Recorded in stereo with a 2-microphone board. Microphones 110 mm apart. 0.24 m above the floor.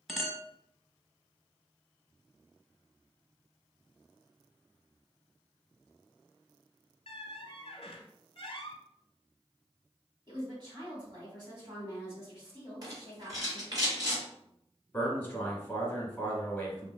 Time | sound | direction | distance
0.1 | a clink | centre (ahead or behind) | 0.7 m
7.1 | a squeak | 60° left (ahead or behind) | 0.6 m
10.3 | a woman speaking | 40° right (ahead or behind) | 1.7 m
12.8 | a rattle | 35° right (ahead or behind) | 2.0 m
14.9 | a man speaking | 15° left (ahead or behind) | 1.0 m